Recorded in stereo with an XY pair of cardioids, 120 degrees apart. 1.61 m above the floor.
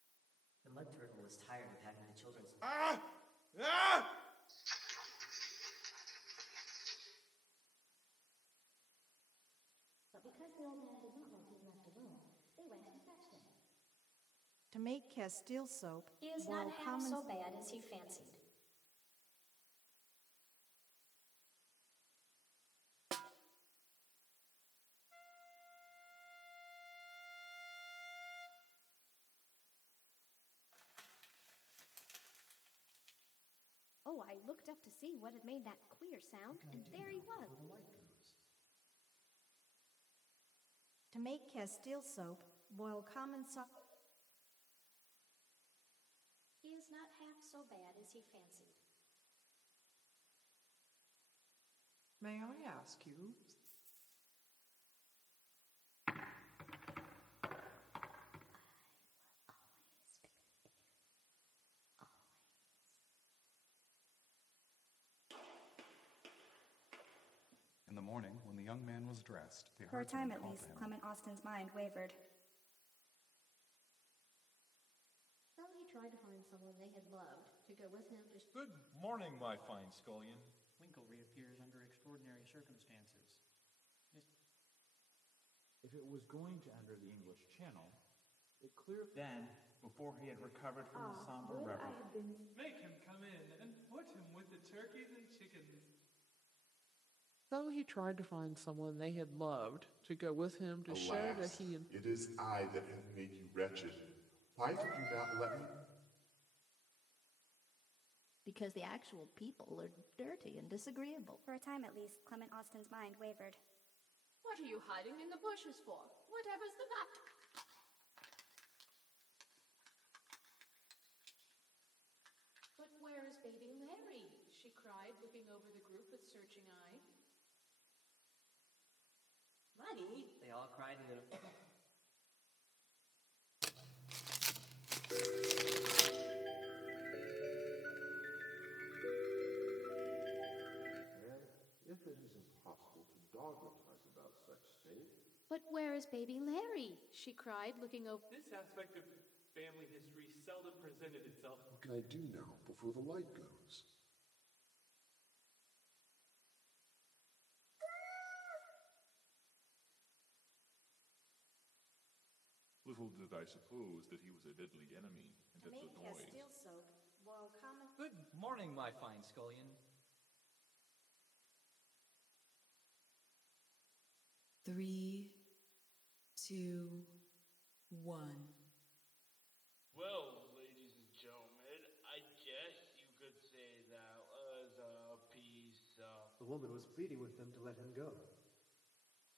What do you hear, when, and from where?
0.6 s a man speaking: 60° right, 10 m
2.6 s a scream: 10° right, 1.4 m
4.5 s scissors: 65° right, 4.5 m
10.1 s a woman speaking: 45° right, 7 m
14.7 s a woman speaking: 55° right, 0.6 m
16.2 s a woman speaking: 15° right, 5.5 m
23.1 s a snare drum: 55° right, 0.6 m
25.1 s a trumpet: 5° left, 3.5 m
30.7 s crumpling: 40° right, 5 m
34.0 s a woman speaking: 60° left, 0.8 m
36.5 s a man speaking: 15° right, 8.5 m
41.1 s a woman speaking: 20° right, 1.2 m
43.8 s a cowbell: 35° right, 8 m
46.6 s a woman speaking: 70° right, 3.5 m
52.2 s a woman speaking: 40° right, 2 m
53.6 s keys jangling: 35° right, 6 m
56.1 s typing on a keyboard: 5° right, 4 m
58.5 s whispering: 50° right, 1.6 m
65.3 s a gunshot: 70° right, 3.5 m
67.9 s a man speaking: 55° left, 1.3 m
69.9 s a woman speaking: 25° right, 2.5 m
75.6 s a woman speaking: 50° right, 3.5 m
78.5 s a man speaking: 5° left, 2.5 m
80.8 s a man speaking: 5° left, 2.5 m
85.8 s a man speaking: 70° right, 1.5 m
89.2 s a woman speaking: 5° right, 3 m
90.9 s a woman speaking: 10° right, 3 m
92.5 s a woman speaking: 45° right, 9 m
97.5 s a woman speaking: 25° right, 0.7 m
100.9 s a man speaking: 65° right, 5 m
104.8 s a cat meowing: 65° right, 3 m
108.5 s a woman speaking: 20° left, 0.8 m
111.5 s a woman speaking: 50° right, 0.9 m
114.4 s a woman speaking: 65° right, 2.5 m
117.1 s crushing: 65° right, 3 m
122.8 s a woman speaking: 60° right, 5.5 m
129.8 s a man speaking: 65° right, 3.5 m
131.3 s a cough: 50° right, 5.5 m
133.6 s crumpling: 20° right, 0.9 m
135.1 s a piano: 20° right, 3.5 m
141.1 s a man speaking: 60° right, 3.5 m
145.5 s a woman speaking: 35° left, 1.1 m
148.3 s a man speaking: 45° right, 5.5 m
151.7 s a man speaking: 55° right, 3 m
157.8 s a cat meowing: 65° right, 3.5 m
162.8 s a man speaking: 35° right, 2 m
165.6 s a woman speaking: 50° right, 4.5 m
168.0 s a man speaking: 55° right, 1.8 m
174.6 s a woman speaking: 10° right, 1.4 m
179.9 s laughter: 15° right, 3.5 m
186.4 s a man speaking: 5° right, 2 m